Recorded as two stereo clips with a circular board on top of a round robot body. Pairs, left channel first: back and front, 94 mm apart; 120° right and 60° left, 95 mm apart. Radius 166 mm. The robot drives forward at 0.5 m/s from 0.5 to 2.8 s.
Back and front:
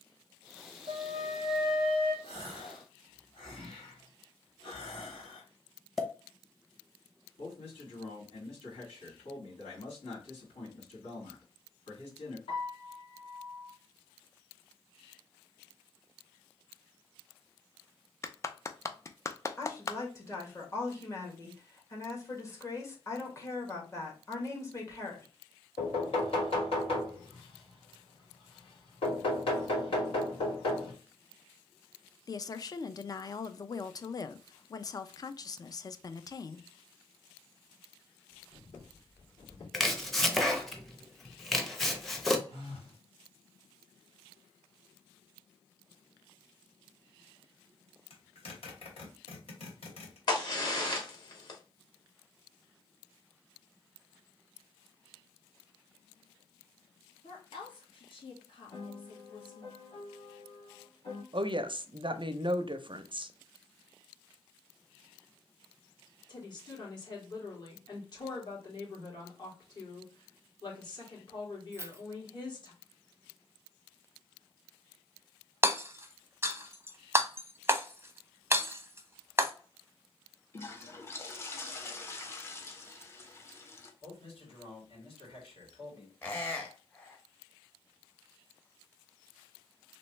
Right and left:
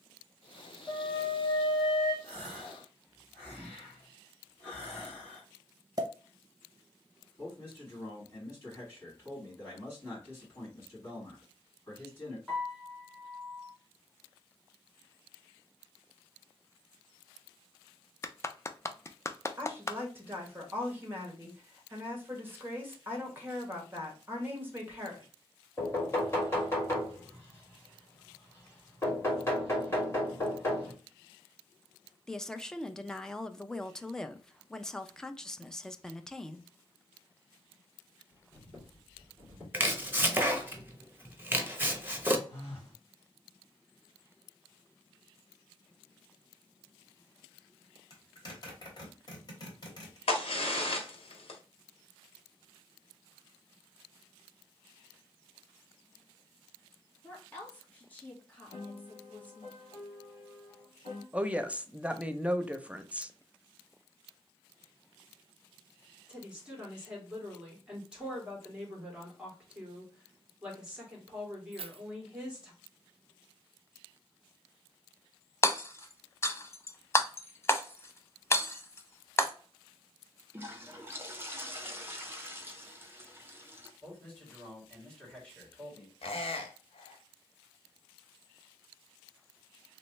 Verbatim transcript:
Both Mister Jerome and Mister Heckscher told me that I must not disappoint Mister Belmont, for his dinner... I should like to die for all humanity, and as for disgrace, I don't care about that. Our names may perish. The assertion and denial of the will to live when self-consciousness has been attained. Oh yes, that made no difference. Teddy stood on his head literally and tore about the neighborhood on Octu like a second Paul Revere, only his time. Both Mister Jerome and Mister Heckscher told me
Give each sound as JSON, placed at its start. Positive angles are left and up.
{"t": 0.9, "sound": "a flute", "azimuth_deg": -50, "distance_m": 0.8}
{"t": 2.2, "sound": "a gasp", "azimuth_deg": 165, "distance_m": 2.0}
{"t": 6.0, "sound": "a pop", "azimuth_deg": 90, "distance_m": 1.0}
{"t": 7.4, "sound": "a man speaking", "azimuth_deg": 170, "distance_m": 2.5}
{"t": 12.5, "sound": "a piano", "azimuth_deg": 150, "distance_m": 1.9}
{"t": 18.2, "sound": "a clap", "azimuth_deg": -155, "distance_m": 0.7}
{"t": 19.6, "sound": "a woman speaking", "azimuth_deg": 125, "distance_m": 1.8}
{"t": 25.8, "sound": "knocking", "azimuth_deg": 180, "distance_m": 2.5}
{"t": 32.3, "sound": "a woman speaking", "azimuth_deg": 160, "distance_m": 0.6}
{"t": 38.3, "sound": "breathing", "azimuth_deg": 135, "distance_m": 2.0}
{"t": 39.7, "sound": "chopping", "azimuth_deg": 95, "distance_m": 1.1}
{"t": 42.5, "sound": "a phone buzzing", "azimuth_deg": 175, "distance_m": 2.0}
{"t": 48.1, "sound": "a zipper", "azimuth_deg": -170, "distance_m": 2.0}
{"t": 50.3, "sound": "a crack", "azimuth_deg": -135, "distance_m": 1.3}
{"t": 57.2, "sound": "a woman speaking", "azimuth_deg": 170, "distance_m": 1.5}
{"t": 58.7, "sound": "a piano", "azimuth_deg": -145, "distance_m": 1.4}
{"t": 61.3, "sound": "a woman speaking", "azimuth_deg": -15, "distance_m": 0.6}
{"t": 66.3, "sound": "a woman speaking", "azimuth_deg": 140, "distance_m": 2.0}
{"t": 71.7, "sound": "keys jangling", "azimuth_deg": 65, "distance_m": 0.5}
{"t": 75.6, "sound": "hammering", "azimuth_deg": -60, "distance_m": 0.9}
{"t": 80.5, "sound": "a toilet flushing", "azimuth_deg": 120, "distance_m": 1.0}
{"t": 84.0, "sound": "a man speaking", "azimuth_deg": 165, "distance_m": 3.0}
{"t": 86.2, "sound": "a squeak", "azimuth_deg": -105, "distance_m": 0.9}